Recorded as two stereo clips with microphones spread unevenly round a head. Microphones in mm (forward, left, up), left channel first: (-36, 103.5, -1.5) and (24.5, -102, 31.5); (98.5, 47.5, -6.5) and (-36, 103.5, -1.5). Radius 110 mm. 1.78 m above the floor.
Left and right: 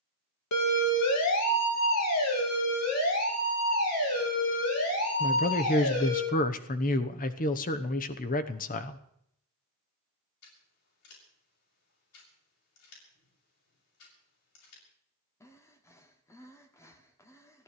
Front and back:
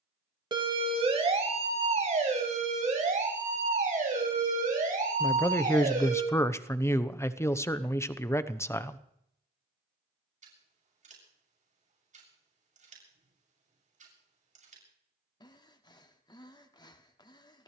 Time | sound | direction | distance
0.5 | a siren | 100° left | 2.5 m
5.2 | a man speaking | 50° left | 1.1 m
10.4 | scissors | 125° left | 7 m
15.4 | breathing | 25° left | 1.6 m